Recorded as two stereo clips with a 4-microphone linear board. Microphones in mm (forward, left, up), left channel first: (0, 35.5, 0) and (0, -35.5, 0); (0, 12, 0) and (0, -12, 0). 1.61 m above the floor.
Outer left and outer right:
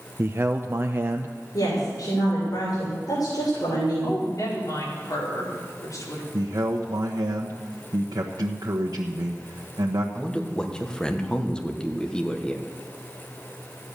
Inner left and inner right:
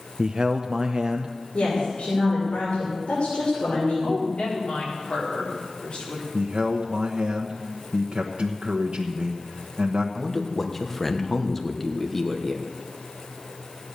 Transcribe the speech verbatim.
He held my hand? Yes, she nodded proudly. That's just what I mean. Oh, never mind her. He held my hand. He kept encouraging me. And I wonder what your friend Holmes would do if he were here.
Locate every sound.
0.2 s a man speaking: 35° right (ahead or behind), 0.7 m
1.5 s a woman speaking: 60° left (ahead or behind), 6.5 m
4.0 s a woman speaking: 50° left (ahead or behind), 4.5 m
6.3 s a man speaking: 60° right (ahead or behind), 1.1 m
10.2 s a man speaking: 10° left (ahead or behind), 1.5 m